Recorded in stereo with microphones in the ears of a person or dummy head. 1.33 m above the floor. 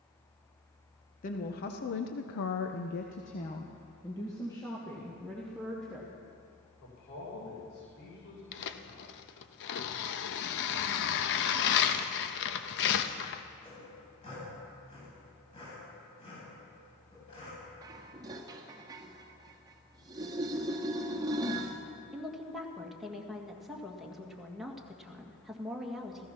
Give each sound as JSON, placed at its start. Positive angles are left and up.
{"t": 1.2, "sound": "a woman speaking", "side_deg": 40, "distance_m": 1.3}
{"t": 6.8, "sound": "a man speaking", "side_deg": 60, "distance_m": 6.0}
{"t": 8.5, "sound": "tearing paper", "side_deg": 60, "distance_m": 0.9}
{"t": 13.6, "sound": "sawing", "side_deg": 30, "distance_m": 7.5}
{"t": 17.8, "sound": "dishes clattering", "side_deg": -20, "distance_m": 1.4}
{"t": 22.1, "sound": "a woman speaking", "side_deg": -5, "distance_m": 1.8}